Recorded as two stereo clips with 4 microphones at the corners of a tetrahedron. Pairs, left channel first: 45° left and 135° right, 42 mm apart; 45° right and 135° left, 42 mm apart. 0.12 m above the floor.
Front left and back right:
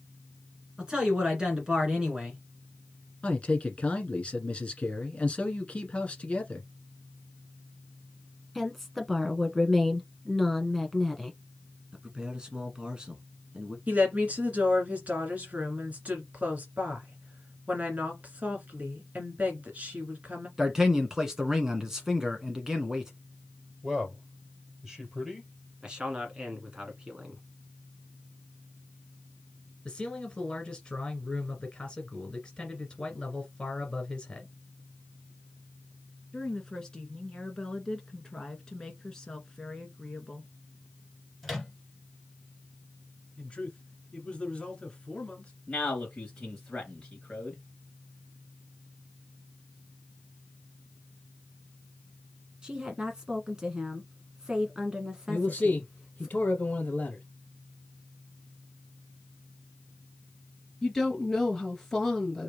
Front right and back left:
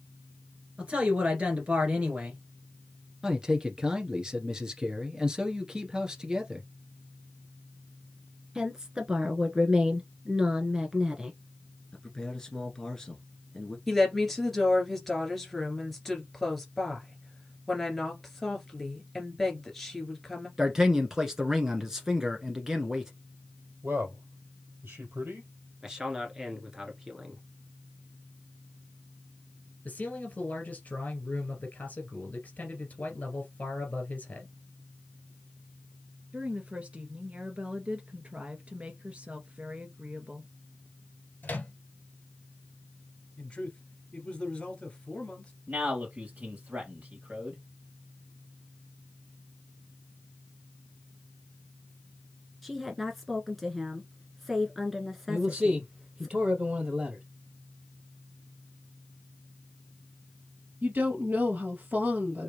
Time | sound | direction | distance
0.8 | a man speaking | 170° left | 2 m
3.2 | a man speaking | 80° left | 1.4 m
8.6 | a woman speaking | 120° left | 1.2 m
11.9 | a man speaking | 100° right | 1.2 m
13.9 | a woman speaking | 130° right | 1.9 m
20.6 | a man speaking | 175° left | 1.4 m
23.8 | a man speaking | 150° left | 2 m
25.8 | a man speaking | 175° right | 1.5 m
29.9 | a man speaking | 20° right | 2 m
36.3 | a woman speaking | 110° left | 1.7 m
41.4 | a microwave | 45° right | 1.5 m
43.4 | a man speaking | 5° left | 2 m
45.7 | a man speaking | 115° left | 2.5 m
52.6 | a woman speaking | 145° right | 1.0 m
55.3 | a man speaking | 75° left | 1.9 m
60.8 | a woman speaking | 120° left | 2 m